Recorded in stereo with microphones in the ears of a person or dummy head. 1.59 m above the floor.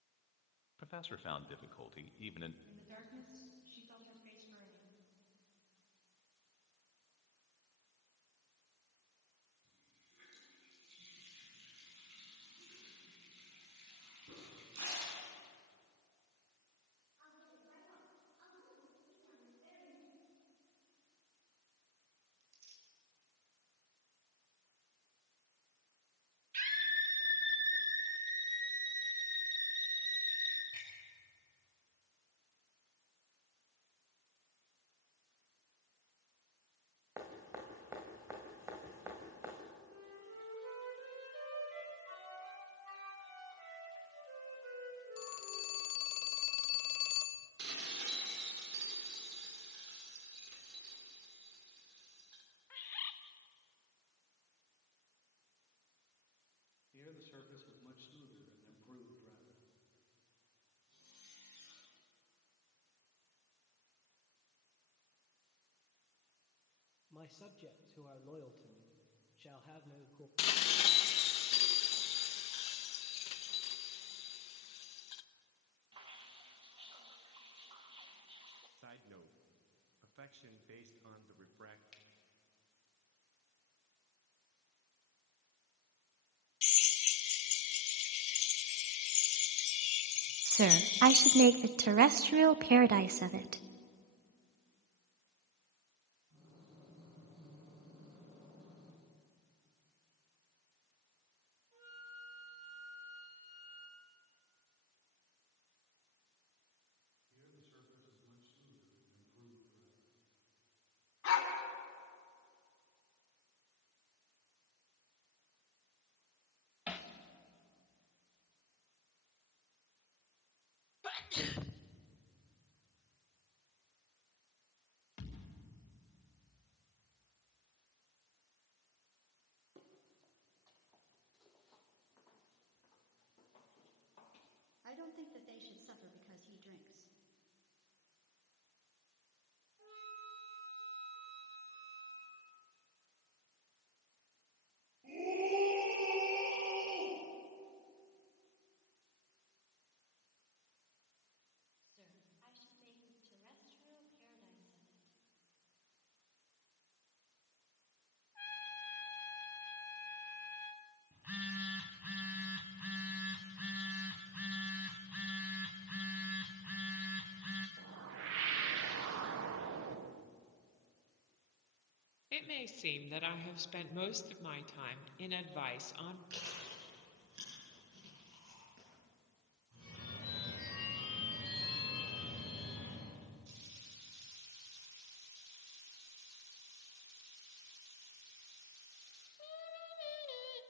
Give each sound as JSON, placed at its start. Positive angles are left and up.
{"t": 0.8, "sound": "a man speaking", "side_deg": 35, "distance_m": 0.7}
{"t": 2.6, "sound": "a woman speaking", "side_deg": -35, "distance_m": 3.0}
{"t": 9.6, "sound": "a running tap", "side_deg": -65, "distance_m": 9.5}
{"t": 14.3, "sound": "a crack", "side_deg": -75, "distance_m": 10.0}
{"t": 17.2, "sound": "a woman speaking", "side_deg": -80, "distance_m": 10.0}
{"t": 22.4, "sound": "tearing paper", "side_deg": -55, "distance_m": 3.5}
{"t": 26.5, "sound": "a scream", "side_deg": -45, "distance_m": 4.0}
{"t": 30.7, "sound": "a finger snap", "side_deg": -20, "distance_m": 5.5}
{"t": 37.2, "sound": "dripping", "side_deg": -10, "distance_m": 1.8}
{"t": 39.9, "sound": "a flute", "side_deg": -75, "distance_m": 4.5}
{"t": 45.2, "sound": "a phone ringing", "side_deg": 55, "distance_m": 0.7}
{"t": 47.6, "sound": "dishes clattering", "side_deg": -60, "distance_m": 3.0}
{"t": 52.7, "sound": "a bird", "side_deg": 15, "distance_m": 0.9}
{"t": 56.9, "sound": "a man speaking", "side_deg": 15, "distance_m": 3.0}
{"t": 60.9, "sound": "a zipper", "side_deg": -75, "distance_m": 8.5}
{"t": 67.1, "sound": "a man speaking", "side_deg": 5, "distance_m": 1.3}
{"t": 70.4, "sound": "dishes clattering", "side_deg": 35, "distance_m": 0.9}
{"t": 75.9, "sound": "dripping", "side_deg": -25, "distance_m": 1.3}
{"t": 78.8, "sound": "a man speaking", "side_deg": -65, "distance_m": 1.2}
{"t": 81.9, "sound": "a finger snap", "side_deg": -5, "distance_m": 5.0}
{"t": 86.6, "sound": "a drill", "side_deg": 40, "distance_m": 1.0}
{"t": 90.5, "sound": "a woman speaking", "side_deg": -45, "distance_m": 0.5}
{"t": 96.3, "sound": "breathing", "side_deg": -75, "distance_m": 5.0}
{"t": 101.7, "sound": "a flute", "side_deg": -35, "distance_m": 8.5}
{"t": 107.3, "sound": "a man speaking", "side_deg": -65, "distance_m": 6.0}
{"t": 111.2, "sound": "a dog barking", "side_deg": 75, "distance_m": 5.0}
{"t": 116.9, "sound": "hammering", "side_deg": -5, "distance_m": 1.6}
{"t": 121.0, "sound": "a sneeze", "side_deg": 10, "distance_m": 0.5}
{"t": 125.2, "sound": "a thud", "side_deg": 50, "distance_m": 3.5}
{"t": 129.8, "sound": "footsteps", "side_deg": -40, "distance_m": 3.0}
{"t": 134.8, "sound": "a woman speaking", "side_deg": -60, "distance_m": 1.8}
{"t": 139.8, "sound": "a flute", "side_deg": -65, "distance_m": 4.5}
{"t": 145.0, "sound": "a scream", "side_deg": -50, "distance_m": 6.0}
{"t": 151.8, "sound": "a woman speaking", "side_deg": -10, "distance_m": 6.0}
{"t": 158.3, "sound": "a trumpet", "side_deg": 15, "distance_m": 1.0}
{"t": 161.1, "sound": "a phone buzzing", "side_deg": -10, "distance_m": 2.0}
{"t": 167.8, "sound": "a whoosh", "side_deg": -65, "distance_m": 0.8}
{"t": 172.3, "sound": "a woman speaking", "side_deg": 40, "distance_m": 1.2}
{"t": 176.3, "sound": "chewing", "side_deg": -75, "distance_m": 9.5}
{"t": 179.7, "sound": "a phone ringing", "side_deg": -80, "distance_m": 9.0}
{"t": 183.5, "sound": "frying", "side_deg": -60, "distance_m": 5.5}
{"t": 189.4, "sound": "singing", "side_deg": 45, "distance_m": 1.4}